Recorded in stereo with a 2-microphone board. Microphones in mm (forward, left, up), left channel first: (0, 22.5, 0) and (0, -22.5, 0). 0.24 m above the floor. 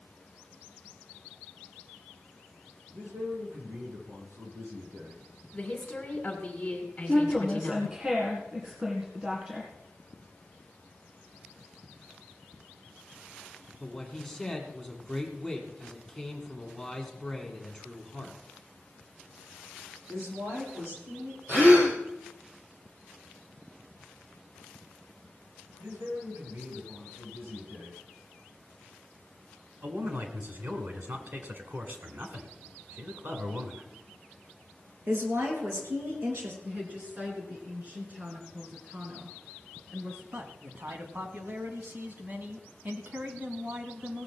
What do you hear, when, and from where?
2.9 s a man speaking: 70° right (ahead or behind), 7.5 m
5.5 s a woman speaking: 25° left (ahead or behind), 2 m
7.1 s a woman speaking: 20° right (ahead or behind), 2 m
13.8 s a man speaking: 10° left (ahead or behind), 2.5 m
20.1 s a woman speaking: 80° right, 7.5 m
21.5 s a gasp: 40° right (ahead or behind), 2.5 m
25.8 s a man speaking: 65° right (ahead or behind), 4 m
29.8 s a man speaking: 45° right (ahead or behind), 1.8 m
35.1 s a woman speaking: 60° right (ahead or behind), 3.5 m
36.6 s a woman speaking: 40° right (ahead or behind), 3 m
40.3 s a man speaking: 55° right (ahead or behind), 1.6 m